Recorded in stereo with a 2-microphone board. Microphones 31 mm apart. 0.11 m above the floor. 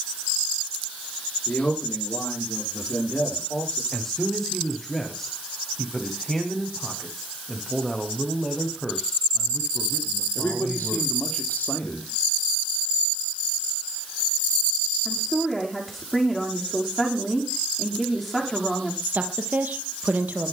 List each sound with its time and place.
1.5 s a man speaking: 65° left (ahead or behind), 8.5 m
3.9 s a man speaking: 10° left (ahead or behind), 6 m
10.3 s a man speaking: 65° left (ahead or behind), 4 m
15.1 s a woman speaking: 5° left (ahead or behind), 6.5 m
19.0 s a woman speaking: 65° right (ahead or behind), 2.5 m